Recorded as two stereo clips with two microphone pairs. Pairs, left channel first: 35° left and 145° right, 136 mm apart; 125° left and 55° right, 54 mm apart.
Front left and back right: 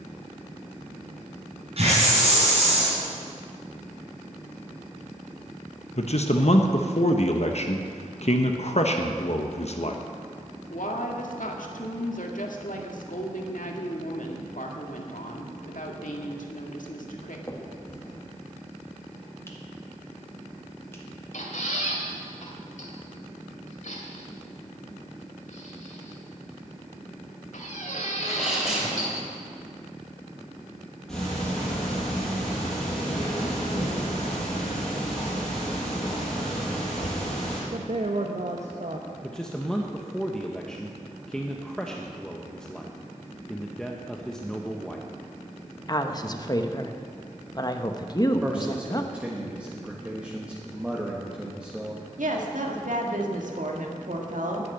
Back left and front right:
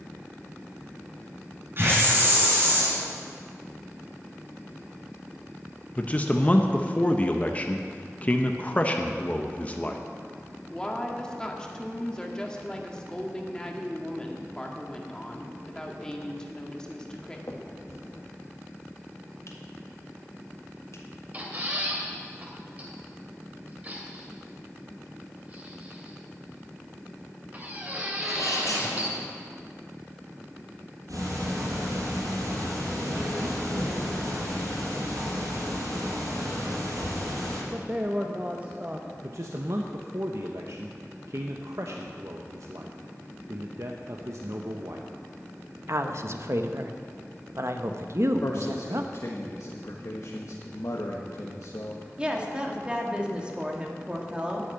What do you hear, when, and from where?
1.8 s a hiss: 100° right, 6 m
6.0 s a man speaking: 70° left, 0.9 m
10.7 s a woman speaking: 55° left, 1.9 m
17.5 s a finger snap: 105° left, 1.8 m
21.3 s a squeak: 10° left, 2.5 m
28.2 s a sneeze: 130° left, 5.5 m
31.1 s ticking: 50° right, 6 m
37.7 s a man speaking: 115° right, 1.1 m
39.2 s a man speaking: 50° right, 1.0 m
45.9 s a woman speaking: 25° right, 1.0 m
48.4 s a man speaking: 135° left, 1.4 m
52.2 s a woman speaking: 125° right, 2 m